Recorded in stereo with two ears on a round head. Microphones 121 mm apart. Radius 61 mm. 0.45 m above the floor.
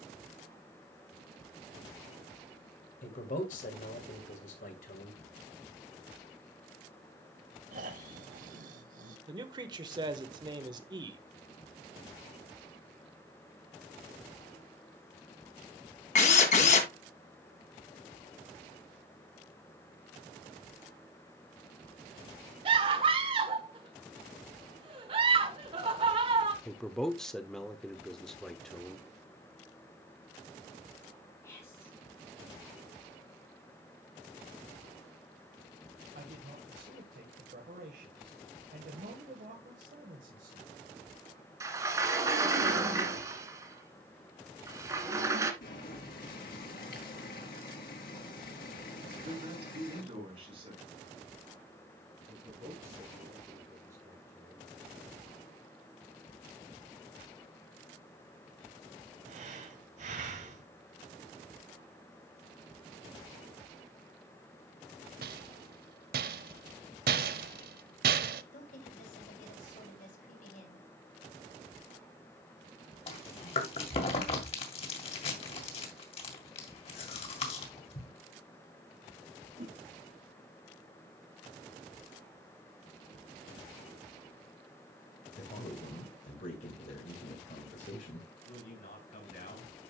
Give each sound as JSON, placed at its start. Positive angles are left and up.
{"t": 3.0, "sound": "a man speaking", "side_deg": 65, "distance_m": 2.5}
{"t": 7.7, "sound": "snoring", "side_deg": -65, "distance_m": 0.9}
{"t": 9.3, "sound": "a man speaking", "side_deg": -30, "distance_m": 1.1}
{"t": 16.1, "sound": "a drill", "side_deg": 55, "distance_m": 2.0}
{"t": 22.6, "sound": "a scream", "side_deg": -40, "distance_m": 1.1}
{"t": 26.6, "sound": "a man speaking", "side_deg": 5, "distance_m": 0.9}
{"t": 31.4, "sound": "whispering", "side_deg": 20, "distance_m": 4.0}
{"t": 36.1, "sound": "a man speaking", "side_deg": -65, "distance_m": 2.0}
{"t": 41.6, "sound": "a sliding door", "side_deg": -25, "distance_m": 1.6}
{"t": 45.6, "sound": "boiling", "side_deg": 70, "distance_m": 4.0}
{"t": 49.0, "sound": "a man speaking", "side_deg": -45, "distance_m": 5.5}
{"t": 52.3, "sound": "a man speaking", "side_deg": -20, "distance_m": 3.0}
{"t": 59.3, "sound": "breathing", "side_deg": -60, "distance_m": 1.5}
{"t": 65.2, "sound": "a rattle", "side_deg": -75, "distance_m": 0.7}
{"t": 68.5, "sound": "a woman speaking", "side_deg": 65, "distance_m": 3.0}
{"t": 73.1, "sound": "chewing", "side_deg": 45, "distance_m": 2.5}
{"t": 79.6, "sound": "a whoosh", "side_deg": -55, "distance_m": 2.5}
{"t": 85.4, "sound": "a man speaking", "side_deg": 60, "distance_m": 2.5}
{"t": 88.5, "sound": "a man speaking", "side_deg": 65, "distance_m": 3.5}